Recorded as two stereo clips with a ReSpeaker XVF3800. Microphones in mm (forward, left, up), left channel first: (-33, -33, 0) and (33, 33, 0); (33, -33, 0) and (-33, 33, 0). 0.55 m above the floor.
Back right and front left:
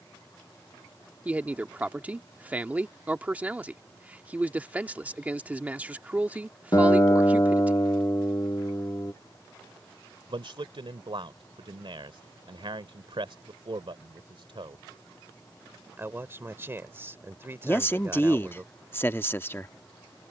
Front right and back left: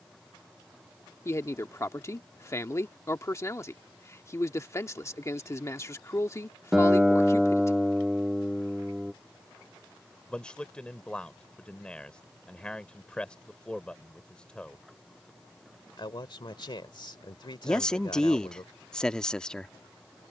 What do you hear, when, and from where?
1.2 s a man speaking: 20° right
6.7 s a guitar: 140° right
10.3 s a man speaking: 35° left
16.0 s a man speaking: 20° right
17.6 s a man speaking: 115° right